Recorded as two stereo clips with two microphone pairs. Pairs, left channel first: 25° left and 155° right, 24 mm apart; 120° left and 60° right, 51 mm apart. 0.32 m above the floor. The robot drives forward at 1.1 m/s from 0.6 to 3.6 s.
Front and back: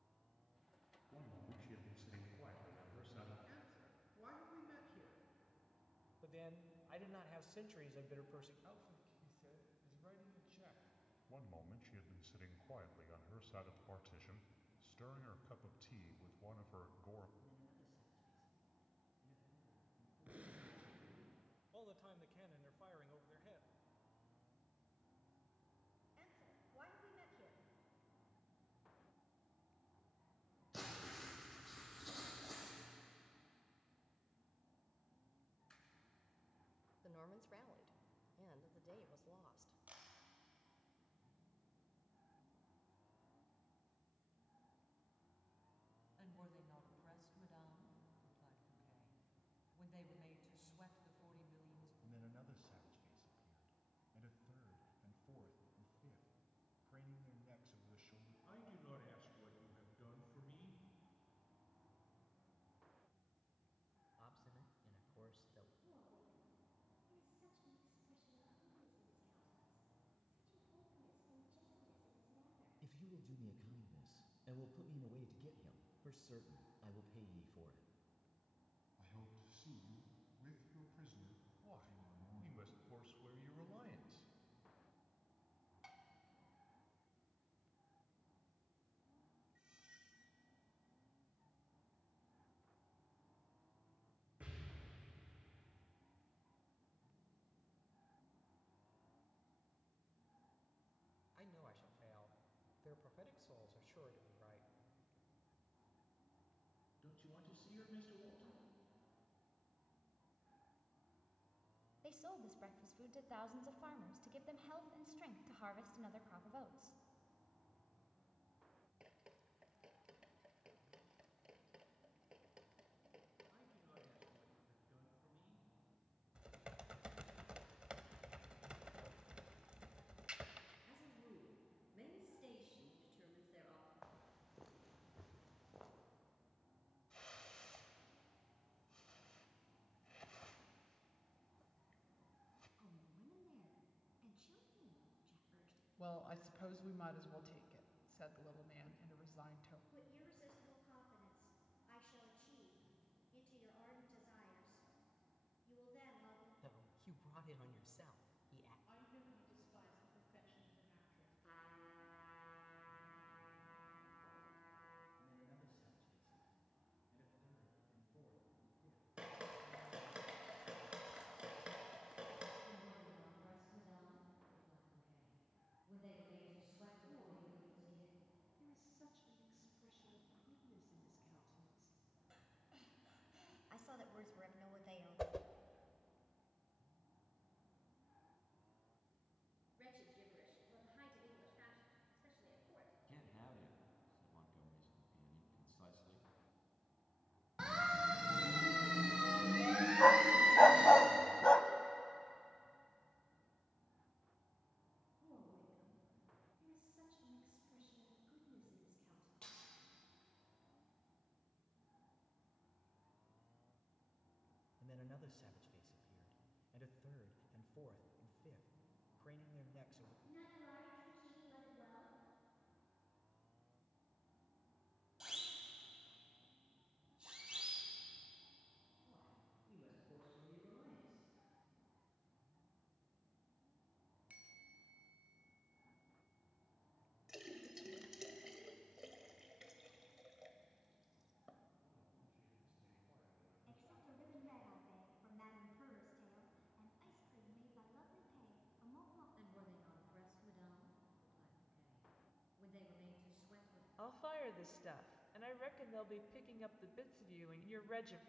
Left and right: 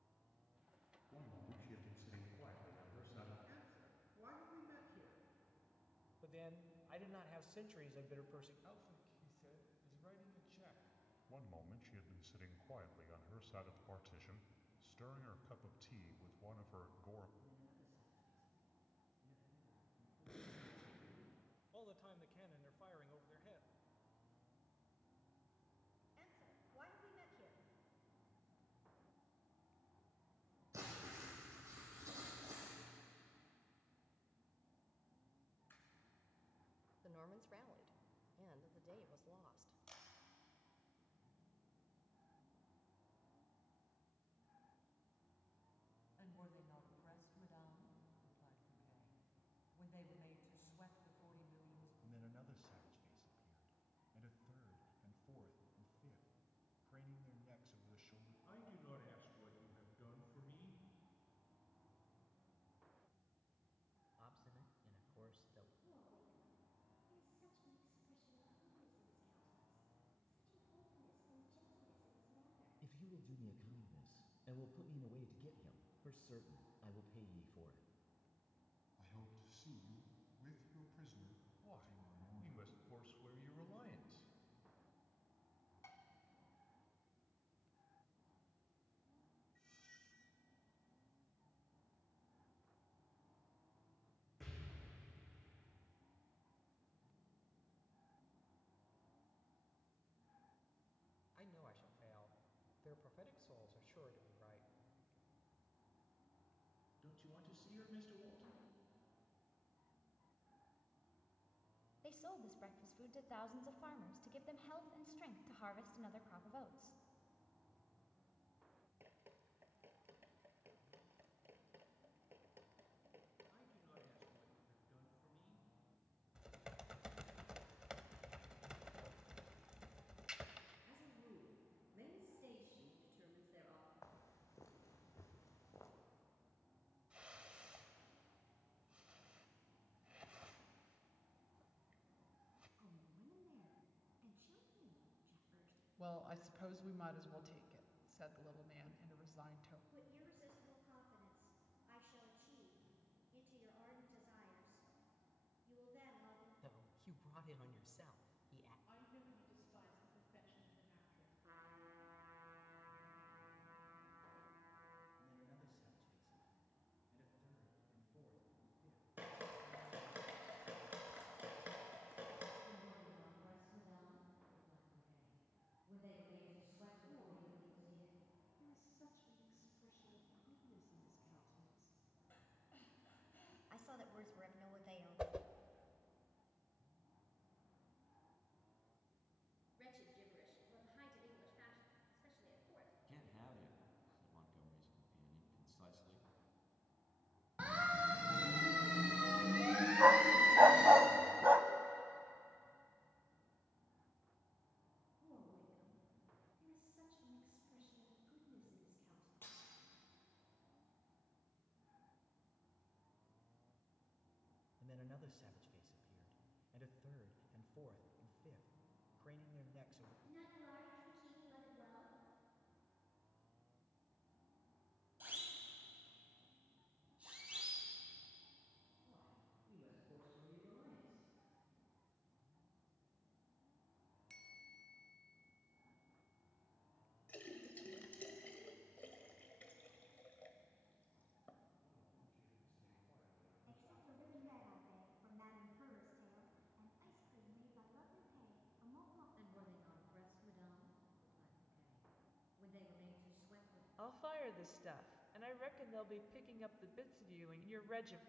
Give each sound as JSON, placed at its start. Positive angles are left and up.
{"t": 1.1, "sound": "a man speaking", "azimuth_deg": 75, "distance_m": 5.0}
{"t": 3.5, "sound": "a woman speaking", "azimuth_deg": -85, "distance_m": 3.5}
{"t": 6.2, "sound": "a man speaking", "azimuth_deg": -120, "distance_m": 1.2}
{"t": 8.6, "sound": "a man speaking", "azimuth_deg": -160, "distance_m": 1.8}
{"t": 11.3, "sound": "a man speaking", "azimuth_deg": 40, "distance_m": 1.2}
{"t": 17.4, "sound": "a man speaking", "azimuth_deg": -65, "distance_m": 3.0}
{"t": 20.3, "sound": "a gunshot", "azimuth_deg": -165, "distance_m": 1.3}
{"t": 21.7, "sound": "a man speaking", "azimuth_deg": 160, "distance_m": 0.9}
{"t": 26.2, "sound": "a woman speaking", "azimuth_deg": -140, "distance_m": 1.6}
{"t": 30.7, "sound": "writing", "azimuth_deg": -65, "distance_m": 6.5}
{"t": 35.7, "sound": "crushing", "azimuth_deg": 75, "distance_m": 4.0}
{"t": 37.0, "sound": "a woman speaking", "azimuth_deg": -20, "distance_m": 0.8}
{"t": 39.9, "sound": "a camera shutter", "azimuth_deg": -165, "distance_m": 3.5}
{"t": 46.2, "sound": "a woman speaking", "azimuth_deg": 100, "distance_m": 2.5}
{"t": 52.0, "sound": "a man speaking", "azimuth_deg": -135, "distance_m": 1.3}
{"t": 58.5, "sound": "a man speaking", "azimuth_deg": 70, "distance_m": 4.0}
{"t": 64.2, "sound": "a man speaking", "azimuth_deg": -20, "distance_m": 1.1}
{"t": 65.8, "sound": "a woman speaking", "azimuth_deg": -175, "distance_m": 7.5}
{"t": 72.8, "sound": "a man speaking", "azimuth_deg": 140, "distance_m": 1.0}
{"t": 79.0, "sound": "a man speaking", "azimuth_deg": -145, "distance_m": 2.0}
{"t": 81.6, "sound": "a man speaking", "azimuth_deg": 175, "distance_m": 1.7}
{"t": 85.8, "sound": "dishes clattering", "azimuth_deg": 135, "distance_m": 1.7}
{"t": 89.5, "sound": "a squeak", "azimuth_deg": -175, "distance_m": 1.1}
{"t": 94.4, "sound": "an explosion", "azimuth_deg": -155, "distance_m": 8.0}
{"t": 101.3, "sound": "a man speaking", "azimuth_deg": 120, "distance_m": 1.2}
{"t": 107.0, "sound": "a man speaking", "azimuth_deg": 40, "distance_m": 4.5}
{"t": 112.0, "sound": "a woman speaking", "azimuth_deg": 175, "distance_m": 1.2}
{"t": 119.0, "sound": "dripping", "azimuth_deg": -105, "distance_m": 1.2}
{"t": 123.5, "sound": "a man speaking", "azimuth_deg": -160, "distance_m": 4.5}
{"t": 126.3, "sound": "typing on a keyboard", "azimuth_deg": -135, "distance_m": 0.9}
{"t": 130.8, "sound": "a woman speaking", "azimuth_deg": -95, "distance_m": 5.0}
{"t": 134.0, "sound": "footsteps", "azimuth_deg": 115, "distance_m": 2.5}
{"t": 137.1, "sound": "a whoosh", "azimuth_deg": -10, "distance_m": 1.4}
{"t": 142.8, "sound": "a woman speaking", "azimuth_deg": -100, "distance_m": 3.0}
{"t": 146.0, "sound": "a woman speaking", "azimuth_deg": 15, "distance_m": 1.3}
{"t": 149.9, "sound": "a woman speaking", "azimuth_deg": -10, "distance_m": 5.0}
{"t": 156.6, "sound": "a woman speaking", "azimuth_deg": 45, "distance_m": 0.9}
{"t": 158.9, "sound": "a woman speaking", "azimuth_deg": 60, "distance_m": 5.5}
{"t": 161.4, "sound": "a trumpet", "azimuth_deg": -35, "distance_m": 1.9}
{"t": 165.2, "sound": "a man speaking", "azimuth_deg": 30, "distance_m": 5.5}
{"t": 169.2, "sound": "dripping", "azimuth_deg": -115, "distance_m": 3.5}
{"t": 172.7, "sound": "a woman speaking", "azimuth_deg": -95, "distance_m": 9.0}
{"t": 177.1, "sound": "a woman speaking", "azimuth_deg": 110, "distance_m": 5.5}
{"t": 182.3, "sound": "breathing", "azimuth_deg": 150, "distance_m": 2.0}
{"t": 183.7, "sound": "a woman speaking", "azimuth_deg": -125, "distance_m": 1.9}
{"t": 185.2, "sound": "a whoosh", "azimuth_deg": -35, "distance_m": 0.7}
{"t": 189.8, "sound": "a woman speaking", "azimuth_deg": -145, "distance_m": 4.0}
{"t": 193.1, "sound": "a man speaking", "azimuth_deg": 30, "distance_m": 2.5}
{"t": 197.6, "sound": "a siren", "azimuth_deg": -110, "distance_m": 2.0}
{"t": 200.0, "sound": "a dog barking", "azimuth_deg": -15, "distance_m": 0.9}
{"t": 205.2, "sound": "a woman speaking", "azimuth_deg": -125, "distance_m": 6.5}
{"t": 209.4, "sound": "breaking glass", "azimuth_deg": 75, "distance_m": 4.0}
{"t": 214.8, "sound": "a man speaking", "azimuth_deg": -5, "distance_m": 1.1}
{"t": 220.2, "sound": "a woman speaking", "azimuth_deg": 20, "distance_m": 5.5}
{"t": 225.2, "sound": "a siren", "azimuth_deg": -95, "distance_m": 3.0}
{"t": 229.0, "sound": "a man speaking", "azimuth_deg": -90, "distance_m": 6.5}
{"t": 234.3, "sound": "a bell", "azimuth_deg": -165, "distance_m": 1.8}
{"t": 237.3, "sound": "a splash", "azimuth_deg": 140, "distance_m": 1.7}
{"t": 241.8, "sound": "a man speaking", "azimuth_deg": 175, "distance_m": 10.0}
{"t": 243.7, "sound": "a woman speaking", "azimuth_deg": -60, "distance_m": 2.5}
{"t": 249.4, "sound": "a woman speaking", "azimuth_deg": -115, "distance_m": 4.0}
{"t": 254.0, "sound": "a woman speaking", "azimuth_deg": 10, "distance_m": 1.0}